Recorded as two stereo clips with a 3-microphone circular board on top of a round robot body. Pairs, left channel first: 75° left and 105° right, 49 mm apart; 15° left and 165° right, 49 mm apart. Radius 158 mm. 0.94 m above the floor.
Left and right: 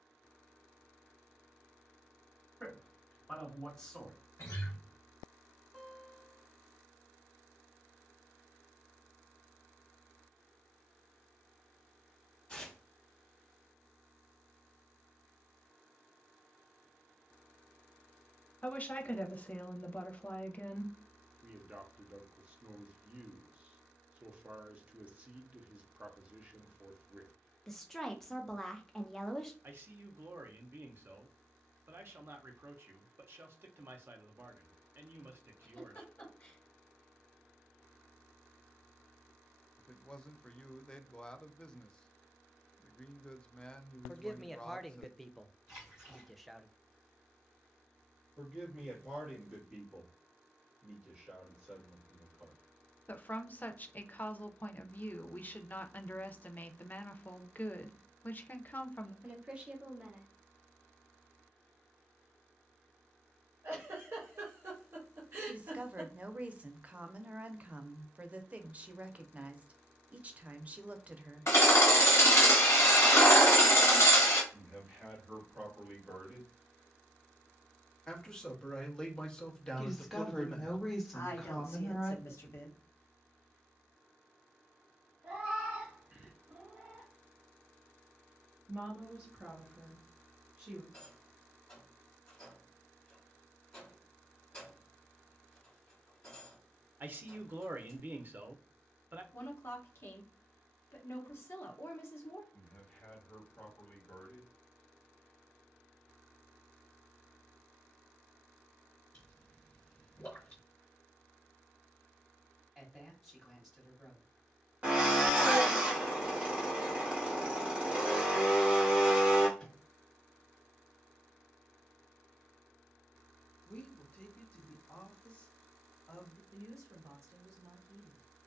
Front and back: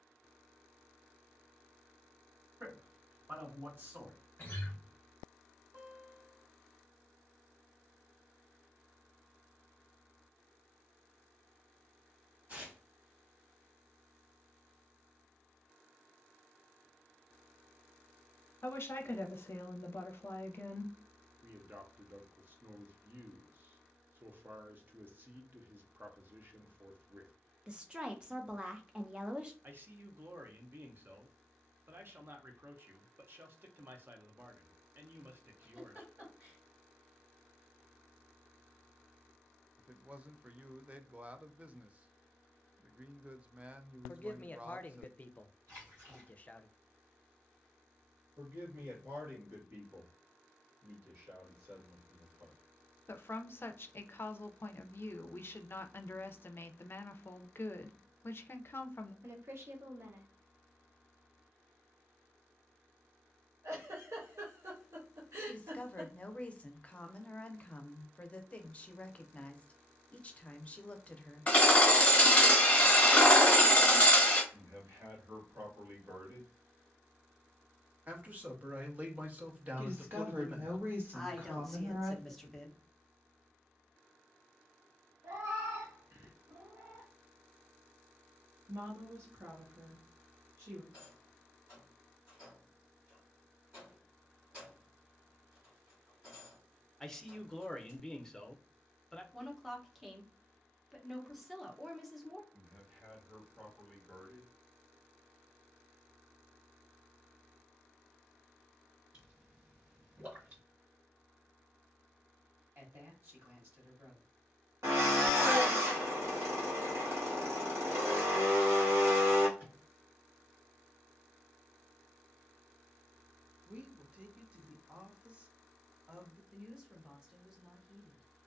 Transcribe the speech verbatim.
But of what sort? I wish I could have a sail in the Butterfly again. We adopted Uncle Snow's views, so far as to accede to his proposition forthwith. The stripes are black and yellowish. I see you glory in being so, but I shall not reproach you, but shall stick to my side of the bargain, and you must stick to yours. If it wasn't for you, they'd go out of business. The green goods man you were Forgive me at parting, good people, Mitya shouted. Forgive me at parting, good people, Mitya shouted suddenly from the cart. But from such a causal point of view, we should not underestimate the manifold good which can come from an appreciable menace. She discovered no reason, common or uncommon, for the things she recognized each time she looked at her. You have had her properly guarded? After supper, I laid myself down at the foot of the mat. No reason, I don't see it, said Mister Bibb. Mama was proud of her. She was. I see you glory in being so, but I... One o'clock came, but no Priscilla or Missus Wharton. You have had her properly guarded? At that, she glanced at her brother. We will take you to the office of... The news from Boston was not heeded.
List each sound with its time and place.
2.6 s a man speaking: 155° left, 1.7 m
4.4 s a guitar: 70° left, 1.0 m
5.7 s a guitar: 175° left, 1.1 m
12.5 s tearing paper: 145° left, 1.8 m
18.6 s a woman speaking: 25° left, 0.7 m
21.4 s a man speaking: 145° right, 0.8 m
27.7 s a woman speaking: 155° left, 0.6 m
29.6 s a man speaking: 135° right, 0.7 m
35.6 s a giggle: 140° left, 1.8 m
39.8 s a man speaking: 145° left, 0.5 m
44.1 s a man speaking: 15° right, 0.5 m
45.7 s a splash: 135° right, 1.1 m
48.4 s a man speaking: 170° right, 1.3 m
53.1 s a woman speaking: 30° left, 0.5 m
59.2 s a woman speaking: 165° right, 0.9 m
63.6 s a giggle: 145° right, 0.8 m
65.5 s a woman speaking: 45° right, 0.5 m
71.5 s hammering: 75° left, 1.1 m
74.5 s a man speaking: 165° right, 1.4 m
78.1 s a man speaking: 145° left, 1.0 m
79.8 s a woman speaking: 165° left, 1.3 m
81.1 s a woman speaking: 100° left, 0.9 m
85.2 s a cat meowing: 160° right, 0.5 m
88.7 s a woman speaking: 155° right, 1.1 m
90.9 s a rattle: 140° left, 0.7 m
97.0 s a man speaking: 60° right, 0.6 m
99.3 s a woman speaking: 110° left, 0.9 m
102.5 s a man speaking: 135° left, 1.3 m
109.1 s a pop: 140° left, 1.9 m
112.8 s a man speaking: 170° left, 1.7 m
114.8 s a drill: 165° right, 1.3 m
119.6 s a microwave: 155° left, 1.6 m
123.7 s a woman speaking: 135° left, 0.8 m
126.5 s a woman speaking: 90° right, 0.7 m